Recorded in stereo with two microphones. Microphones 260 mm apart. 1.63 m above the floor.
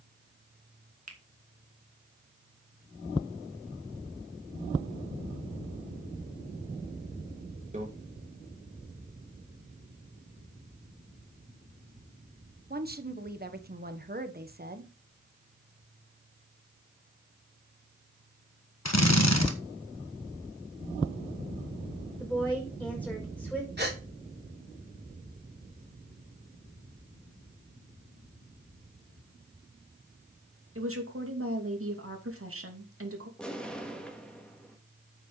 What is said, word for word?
One shouldn't believe everything one heard, they said. The boy answered swiftly. It was recorded by a lady of our profession and a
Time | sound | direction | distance
1.1 | a finger snap | 80° right | 2.0 m
7.7 | a microwave | 25° right (ahead or behind) | 1.9 m
12.7 | a woman speaking | 35° right (ahead or behind) | 1.4 m
18.9 | a drill | 85° left | 1.6 m
22.2 | a woman speaking | 5° left (ahead or behind) | 5.5 m
23.8 | a gasp | 40° right (ahead or behind) | 2.5 m
30.8 | a woman speaking | 55° right (ahead or behind) | 2.5 m
33.4 | an explosion | 5° left (ahead or behind) | 2 m